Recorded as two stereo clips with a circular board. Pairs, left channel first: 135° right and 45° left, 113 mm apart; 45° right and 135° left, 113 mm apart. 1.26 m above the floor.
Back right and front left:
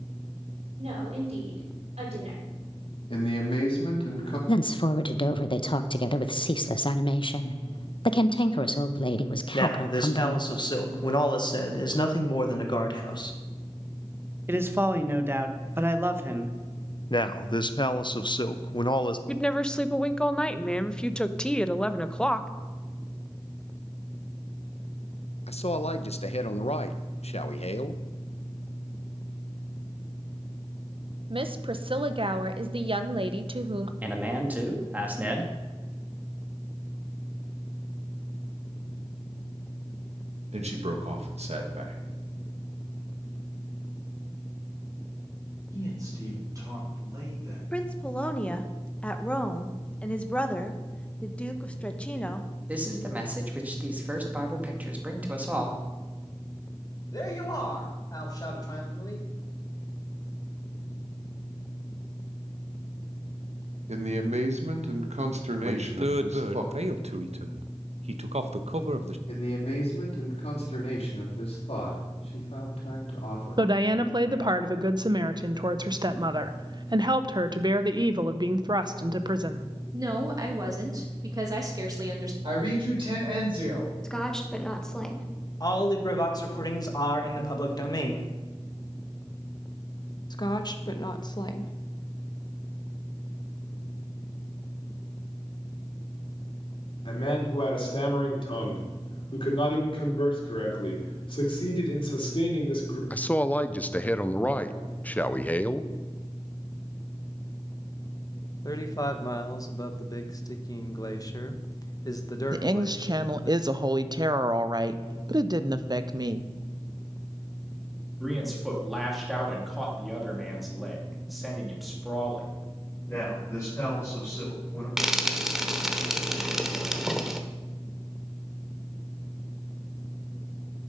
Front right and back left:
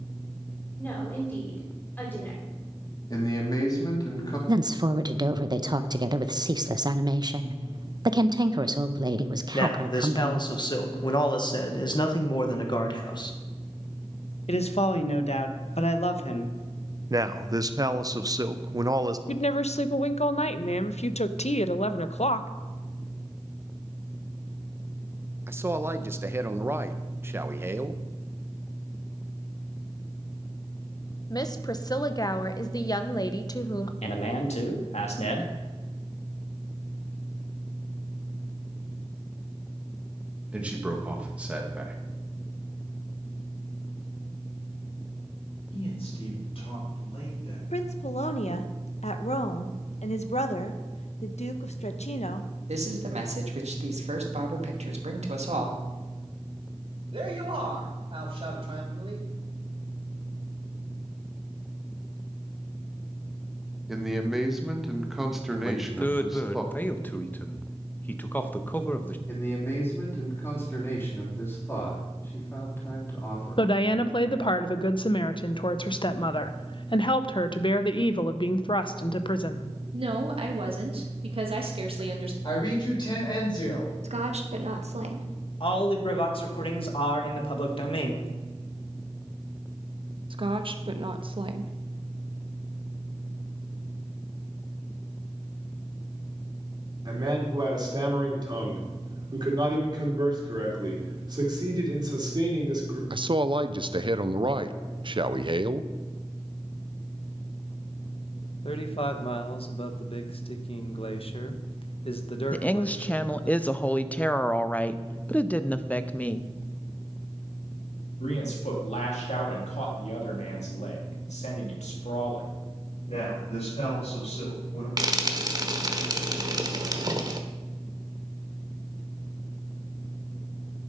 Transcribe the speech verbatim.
In the amazement and com- Thence forward to Dover they talked together with ceaseless animation. The cantankerous old lady was Now, capital this company. palace of silk, when all is said, is nothing more than a guardhouse. It is folly, no doubt, but I love him. Now, this palace of silk, when all is... You'd never sleep a wink all night, ma'am, if you took tea at eleven o'clock. I saw a light just ahead on the right. Shall we hail? Miss Priscilla Gower is the young lady to whom... And a man, too? asked Ned. Then she broke off and sat back. He and Steve talked late then. Prince Polonia, at Rome, and his brother, the Duke of Strachino. This is the message which these first Bible pictures bring to us all. There you are, I'll shout triumphantly. In the amazement and consternation when the third bird failed to eat him, he took off the cover of the... In the amazement and consternation of this thought, she found time to offer... So Diana played the part of a good Samaritan towards her stepmother, and helped her to bear the evil of being thrust into prison. No, I wasn't, because I scarcely understood. I read you ten and zero. Scotched but not slain. All LibriVox recordings are in the public domain. Scotched but not slain. A man who had a stammering tongue, who could not even converse correctly, succeeded in sustaining this group. I saw a light just ahead on the right. Shall we hail? thirty-five miles above the Big Stickeen Glacier is the dirt. The English glacier. Channel is a holy terror, all right, but it didn't affect me. Brian's foot lashed out and caught the other man's leg, sending it sprawling. Now, this palace of silk.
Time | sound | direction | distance
0.8 | a woman speaking | 30° left | 4 m
3.1 | a man speaking | 100° right | 3 m
4.5 | a woman speaking | 175° right | 0.6 m
9.5 | a man speaking | 90° right | 1.4 m
14.5 | a man speaking | 25° right | 0.9 m
17.1 | a man speaking | 175° right | 0.7 m
19.3 | a woman speaking | 50° right | 0.6 m
25.5 | a man speaking | 155° right | 0.8 m
31.3 | a woman speaking | 10° left | 0.8 m
34.0 | a man speaking | 30° right | 2.0 m
40.5 | a man speaking | 55° left | 1.9 m
45.7 | a man speaking | 10° right | 6 m
47.7 | a woman speaking | 55° right | 1.0 m
52.7 | a man speaking | 120° left | 1.9 m
57.1 | a man speaking | 170° left | 3 m
63.9 | a man speaking | 50° left | 1.3 m
65.6 | a man speaking | 30° left | 0.9 m
69.3 | a man speaking | 115° right | 3 m
73.6 | a woman speaking | 5° right | 0.7 m
79.9 | a woman speaking | 100° left | 2 m
82.4 | a woman speaking | 5° left | 5.5 m
84.0 | a woman speaking | 140° left | 1.5 m
85.6 | a man speaking | 80° right | 1.7 m
90.3 | a woman speaking | 175° left | 1.1 m
97.0 | a man speaking | 175° right | 3 m
103.1 | a man speaking | 155° left | 0.6 m
108.6 | a man speaking | 80° right | 1.2 m
112.5 | a woman speaking | 25° left | 0.5 m
118.2 | a man speaking | 45° right | 2.5 m
123.1 | a man speaking | 60° right | 4.5 m
125.0 | frying | 130° left | 1.1 m